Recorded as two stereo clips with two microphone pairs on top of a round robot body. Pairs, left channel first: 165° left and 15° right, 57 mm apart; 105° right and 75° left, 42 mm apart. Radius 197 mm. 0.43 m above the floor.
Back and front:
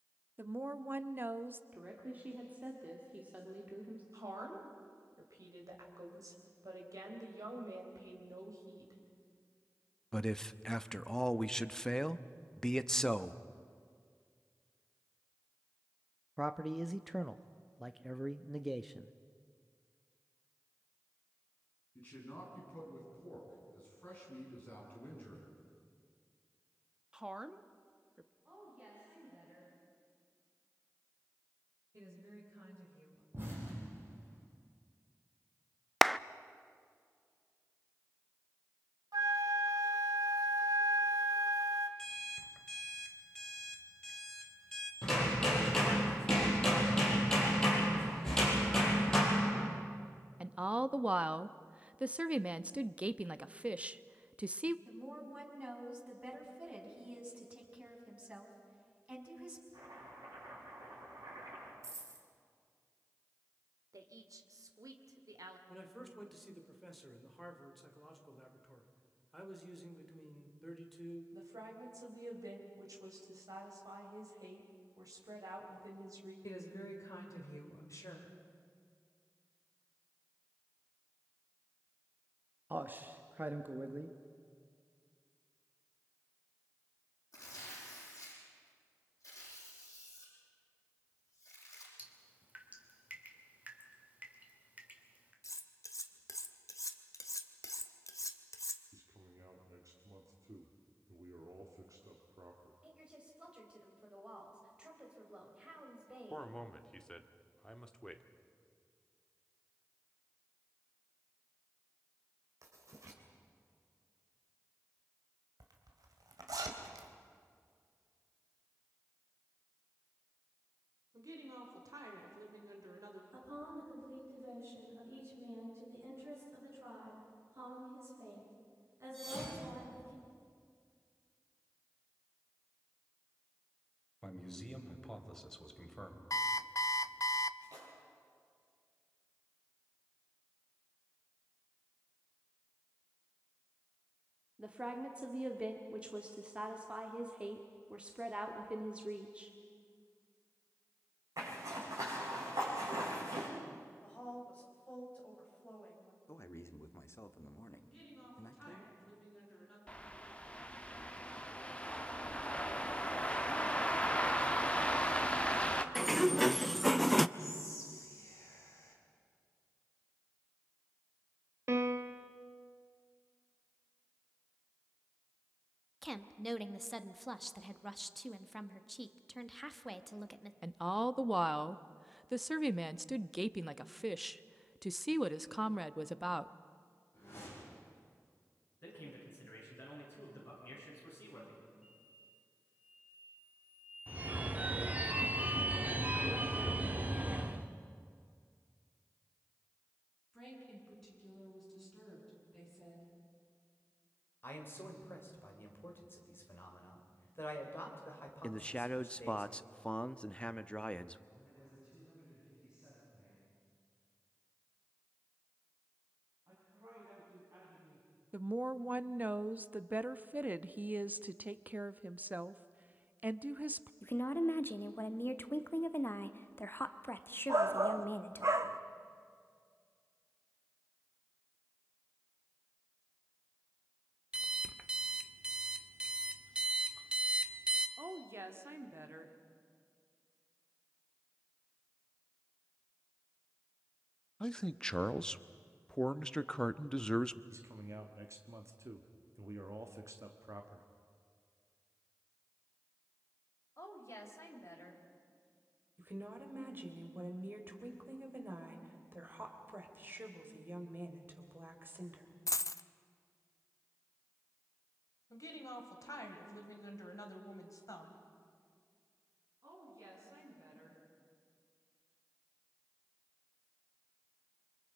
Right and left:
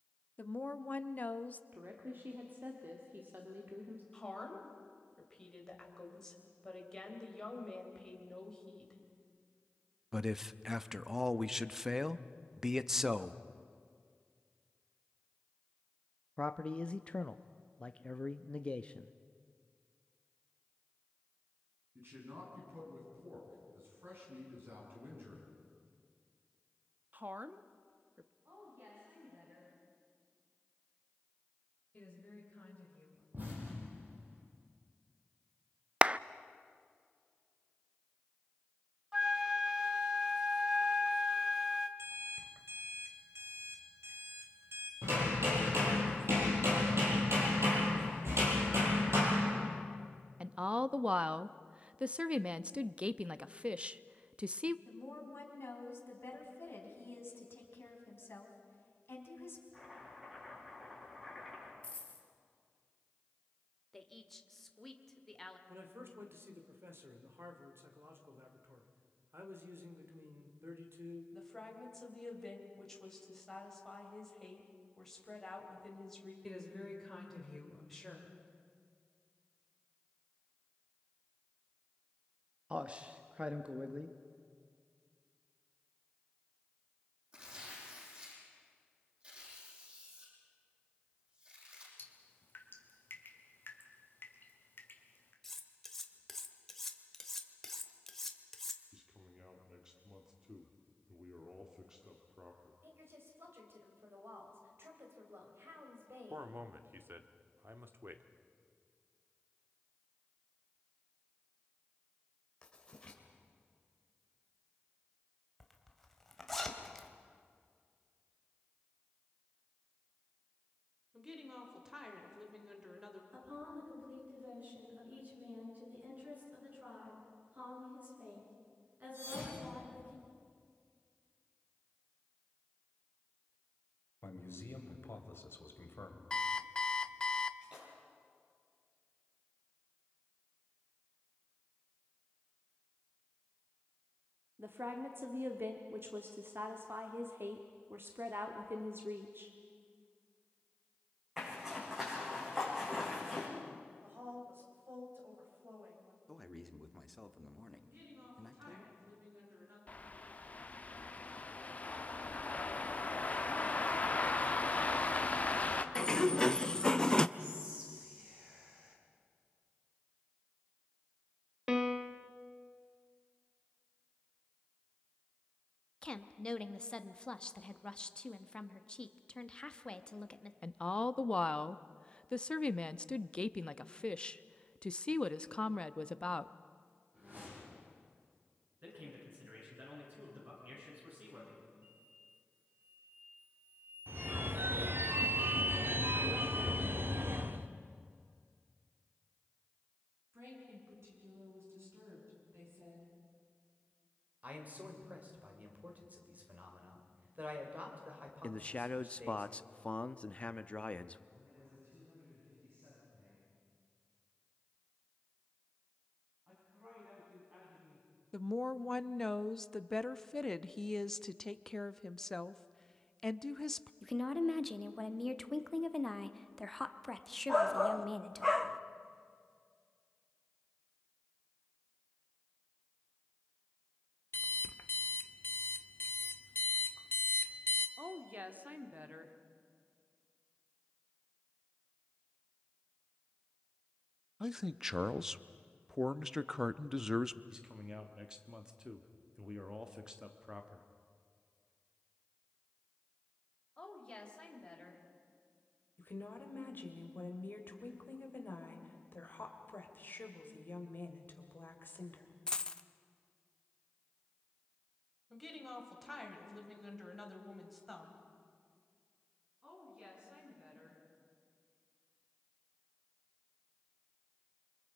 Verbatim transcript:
The more one knows Directly she had said this, he suddenly drew him Harm? repeated the echoes, but again the young man paid no heed. But if, after all, we should fail, be it so. Property is eternal, like every negation. It should not be put with pork, as fresh meat is apt to injure it. Harm? Oh, yes, I'm better. It is very kind of you. And all the while, the surveyman stood gaping like a fish to see. The more one knows, the better fitted he is to take care of himself and do his. They each squeaked the alley. When I first went to see the professor in the Harvard Psychological Laboratory, I was using between thirty-two. The fragments of the event which was to satisfy his hate were spread out within his reach. It is very kind of you, I'm sure. Hush, cried Uncle Wiggily. Next month too, and we are all fixed up proper. Handkerchiefs fluttered to them from the walls, trumpets were blown, hounds bayed. For a moment, he said, I must wait. I'm getting awful tired of living under another. Upon the complete devotion of each man to the interests of the tribe hung his fate, as well as that of the king. My museum hypothesis was confirmed. The fragments of the event which was to satisfy his hate were spread out within his reach. The hall was full to overflowing. Oh, I reasoned with myself in the morning. And I tell you, Kemp, noting the sudden flush that had rushed to and from her cheek, turned halfway to look at Miss. And all the while, the surveyman stood gaping like a fish to see what his comrade was about. Then came the consideration that only two of the Buccaneer ships were seaworthy. Frank, in particular, was disturbed, they said. I am so impressed by the importance of these phenomena that I adopted the hypothesis. In the shadowed spots, fauns and hamadryads. I cried out in agony. The more one knows, the better fitted he is to take care of himself and do his. You cannot imagine in what a mere twinkling of an eye their hot breath shrivels a young man into. Oh, yes, I'm better. I think, Charles, poor Mister Carton deserves. He's coming out next month, too, and we are all fixed up proper. Oh, yes, I'm better. You cannot imagine in what a mere twinkling of an eye their hot breath shrivels a young man into a black cinder. I'm getting awful tired of living under another woman's thumb. Oh, yes, I'm better.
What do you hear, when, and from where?
0.4 s a woman speaking: 70° right, 1.1 m
1.7 s a woman speaking: 50° left, 2.0 m
4.1 s a woman speaking: 35° right, 4 m
10.1 s a man speaking: 150° left, 0.9 m
16.4 s a man speaking: 125° right, 0.8 m
21.9 s a man speaking: 105° left, 6 m
27.1 s a woman speaking: 70° left, 1.0 m
28.4 s a woman speaking: 55° left, 5 m
31.9 s a woman speaking: 55° right, 3.5 m
33.3 s an explosion: 35° left, 6.5 m
36.0 s a clap: 110° left, 0.5 m
39.1 s a flute: straight ahead, 1.1 m
42.0 s an alarm clock: 85° left, 2 m
45.0 s hammering: 85° left, 5 m
50.4 s a woman speaking: 50° left, 0.8 m
54.9 s a woman speaking: 80° right, 5 m
59.7 s chopping: 10° right, 9 m
61.8 s a dropped coin: 45° right, 1.6 m
63.9 s a woman speaking: 25° right, 1.9 m
65.7 s a man speaking: 80° left, 2.5 m
71.3 s a woman speaking: 25° right, 3.5 m
76.4 s a woman speaking: 165° left, 2.5 m
82.7 s a man speaking: 30° left, 1.2 m
87.3 s tearing paper: 135° left, 8.5 m
92.0 s dripping: 80° right, 2.5 m
95.4 s cutlery clinking: 175° left, 1.5 m
98.9 s a man speaking: straight ahead, 1.8 m
102.8 s a woman speaking: 60° left, 4 m
106.3 s a man speaking: 95° left, 1.3 m
112.6 s writing: 40° right, 3.5 m
115.6 s a zipper: 20° right, 1.9 m
121.1 s a woman speaking: 5° right, 2.5 m
123.3 s a woman speaking: 25° left, 10 m
129.1 s a thud: 80° left, 6 m
134.2 s a man speaking: 115° right, 2.5 m
136.3 s an alarm clock: 175° right, 0.5 m
137.6 s a splash: 5° left, 7.5 m
144.6 s a woman speaking: 60° left, 1.3 m
151.4 s a zipper: straight ahead, 8.5 m
154.0 s a woman speaking: 100° left, 4.5 m
156.3 s a man speaking: 170° left, 1.4 m
157.8 s a woman speaking: 90° left, 9 m
159.9 s a bird: 140° right, 1.4 m
165.9 s a sliding door: 135° right, 0.8 m
167.4 s whispering: 125° left, 5.5 m
171.7 s a piano: 10° left, 1.2 m
176.0 s a woman speaking: 130° right, 1.3 m
180.6 s a woman speaking: 125° right, 0.8 m
187.1 s a whoosh: 115° left, 5.5 m
188.8 s a man speaking: 115° left, 9.5 m
191.8 s an explosion: 65° left, 7 m
194.1 s a phone ringing: 50° left, 1.1 m
200.3 s a woman speaking: 80° left, 7.5 m
204.4 s a man speaking: 125° left, 3.5 m
208.4 s a man speaking: 145° right, 0.9 m
211.3 s a man speaking: 60° left, 8.5 m
216.5 s a woman speaking: 25° left, 5.5 m
218.3 s a woman speaking: 60° right, 0.8 m
224.0 s a woman speaking: 175° left, 1.2 m
227.5 s a shout: 20° right, 1.2 m
234.3 s an alarm clock: 95° right, 1.1 m
238.0 s a woman speaking: 30° left, 1.5 m
244.4 s a man speaking: 150° left, 0.7 m
247.5 s a man speaking: 5° left, 1.4 m
253.8 s a woman speaking: 170° right, 3 m
256.0 s a woman speaking: 70° right, 3 m
262.5 s a dropped coin: 175° right, 0.5 m
265.3 s a woman speaking: 165° left, 3 m
269.6 s a woman speaking: 10° left, 6.5 m